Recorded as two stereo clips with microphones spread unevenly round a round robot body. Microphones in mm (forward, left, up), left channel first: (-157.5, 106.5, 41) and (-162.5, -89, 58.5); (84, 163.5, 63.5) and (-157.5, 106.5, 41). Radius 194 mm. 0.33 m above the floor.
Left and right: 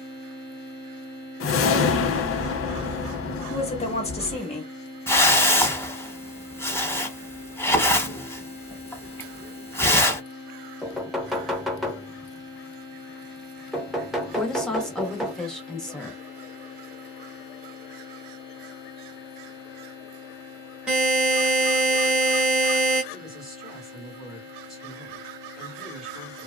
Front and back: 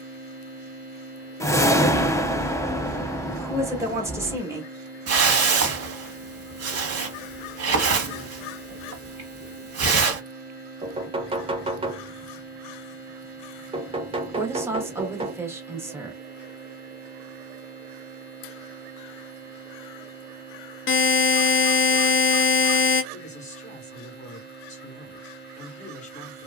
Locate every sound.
1.4 s a whoosh: 95° left, 0.5 m
3.4 s a woman speaking: 125° left, 1.3 m
5.1 s a whoosh: 170° left, 1.0 m
10.8 s knocking: 170° left, 0.9 m
14.3 s a woman speaking: 155° left, 0.9 m
20.9 s a buzzer: straight ahead, 0.6 m
23.1 s a woman speaking: 5° left, 1.2 m